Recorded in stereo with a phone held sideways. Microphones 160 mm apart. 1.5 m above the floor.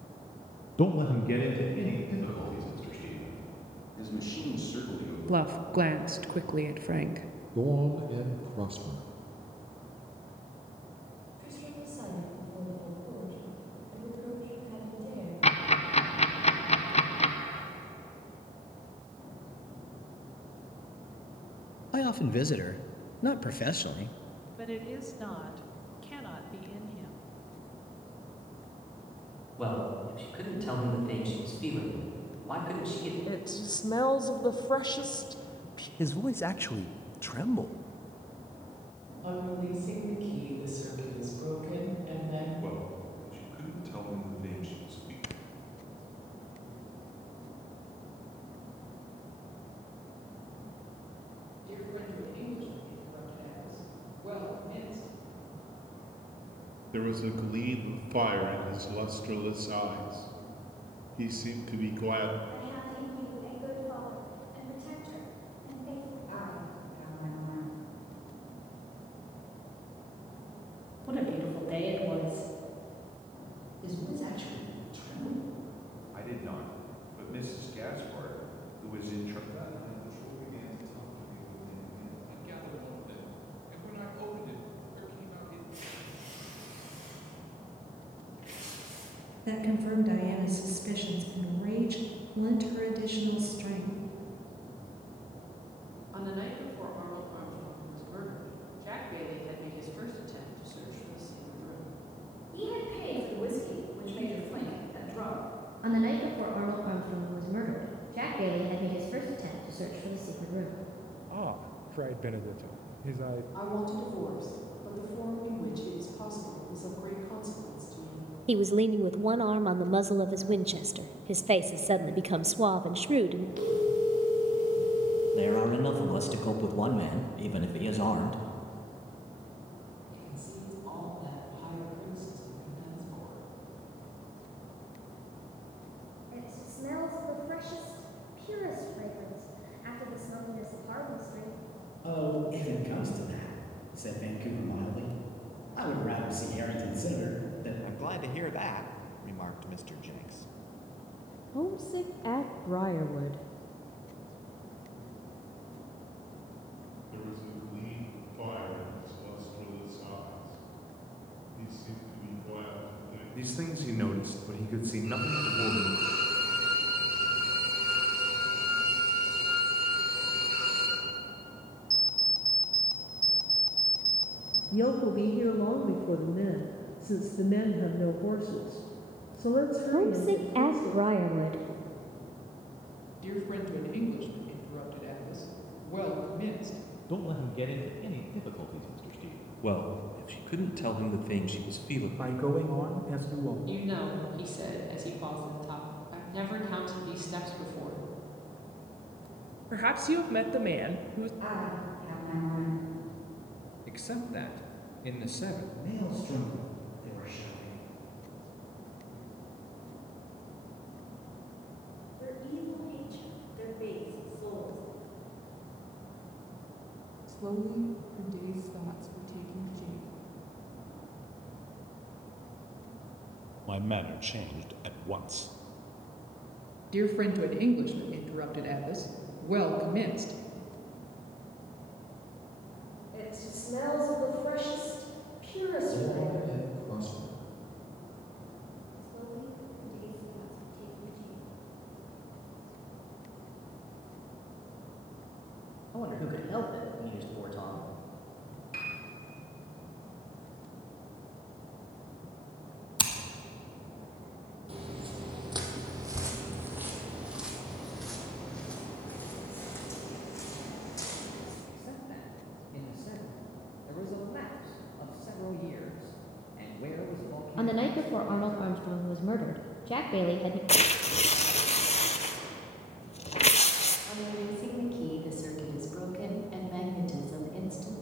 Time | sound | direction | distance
0.8 | a man speaking | 45° left (ahead or behind) | 0.6 m
4.0 | a man speaking | 25° left (ahead or behind) | 3 m
5.3 | a woman speaking | 65° right (ahead or behind) | 0.8 m
7.5 | a man speaking | 35° right (ahead or behind) | 0.9 m
11.4 | a woman speaking | 20° right (ahead or behind) | 6.5 m
15.4 | ticking | 40° left (ahead or behind) | 0.8 m
21.9 | a man speaking | 65° left (ahead or behind) | 0.5 m
24.6 | a woman speaking | centre (ahead or behind) | 1.8 m
29.6 | a man speaking | 5° left (ahead or behind) | 5 m
33.3 | a woman speaking | 25° left (ahead or behind) | 0.9 m
36.0 | a man speaking | 15° left (ahead or behind) | 0.6 m
39.2 | a woman speaking | 50° right (ahead or behind) | 7.5 m
42.6 | a man speaking | centre (ahead or behind) | 3 m
45.2 | snoring | 45° left (ahead or behind) | 0.6 m
51.7 | a woman speaking | 35° right (ahead or behind) | 7.5 m
56.9 | a man speaking | 60° right (ahead or behind) | 1.5 m
62.5 | a woman speaking | 5° right (ahead or behind) | 6.5 m
66.3 | a woman speaking | 50° left (ahead or behind) | 6 m
71.1 | a woman speaking | 10° right (ahead or behind) | 3.5 m
73.8 | a man speaking | 30° right (ahead or behind) | 5.5 m
76.1 | a man speaking | 15° right (ahead or behind) | 3.5 m
79.5 | a man speaking | 20° right (ahead or behind) | 6.5 m
82.3 | a man speaking | 70° right (ahead or behind) | 3 m
85.7 | tearing paper | 50° right (ahead or behind) | 7 m
89.5 | a woman speaking | 80° right | 2.5 m
96.1 | a woman speaking | 20° right (ahead or behind) | 3 m
102.5 | a woman speaking | 15° left (ahead or behind) | 5 m
105.8 | a woman speaking | 65° right (ahead or behind) | 1.5 m
111.3 | a man speaking | 60° right (ahead or behind) | 0.6 m
113.5 | a woman speaking | 25° left (ahead or behind) | 4.5 m
118.5 | a woman speaking | 40° right (ahead or behind) | 0.6 m
123.6 | a phone ringing | 50° right (ahead or behind) | 2.5 m
125.3 | a man speaking | 40° left (ahead or behind) | 1.5 m
130.1 | a woman speaking | 30° right (ahead or behind) | 7 m
136.3 | a woman speaking | 85° right | 1.5 m
142.0 | a man speaking | 65° left (ahead or behind) | 3.5 m
147.8 | a man speaking | 45° left (ahead or behind) | 1.0 m
151.5 | a woman speaking | 25° left (ahead or behind) | 0.5 m
157.1 | a man speaking | 55° right (ahead or behind) | 4.5 m
163.3 | a man speaking | 10° right (ahead or behind) | 1.8 m
165.0 | a violin | 75° right (ahead or behind) | 5 m
171.9 | an alarm clock | 20° right (ahead or behind) | 1.0 m
174.7 | a woman speaking | 65° left (ahead or behind) | 1.0 m
179.9 | a woman speaking | 40° right (ahead or behind) | 0.7 m
183.2 | a woman speaking | 50° left (ahead or behind) | 2.5 m
187.1 | a man speaking | 35° left (ahead or behind) | 1.1 m
189.6 | a man speaking | 60° left (ahead or behind) | 1.4 m
192.2 | a man speaking | 10° right (ahead or behind) | 2 m
193.7 | a woman speaking | 30° right (ahead or behind) | 3 m
199.7 | a woman speaking | 75° right (ahead or behind) | 1.0 m
201.4 | a woman speaking | 45° right (ahead or behind) | 7.5 m
203.9 | a man speaking | 85° left | 1.4 m
205.7 | a man speaking | 85° left | 2 m
212.2 | a woman speaking | 85° left | 4.5 m
217.3 | a woman speaking | 20° right (ahead or behind) | 2 m
223.7 | a man speaking | 45° right (ahead or behind) | 0.8 m
226.9 | a woman speaking | 75° right (ahead or behind) | 1.7 m
233.1 | a woman speaking | 40° left (ahead or behind) | 5.5 m
235.9 | a man speaking | 35° left (ahead or behind) | 5 m
239.0 | a woman speaking | 70° right (ahead or behind) | 5.5 m
245.9 | a man speaking | 30° left (ahead or behind) | 2 m
248.7 | a piano | 65° left (ahead or behind) | 3.5 m
253.0 | scissors | 30° left (ahead or behind) | 1.3 m
254.7 | footsteps | 35° right (ahead or behind) | 2 m
261.7 | a man speaking | 60° left (ahead or behind) | 1.4 m
267.6 | a woman speaking | 35° left (ahead or behind) | 0.9 m
270.7 | tearing paper | 40° left (ahead or behind) | 0.8 m
274.1 | a woman speaking | 5° left (ahead or behind) | 4 m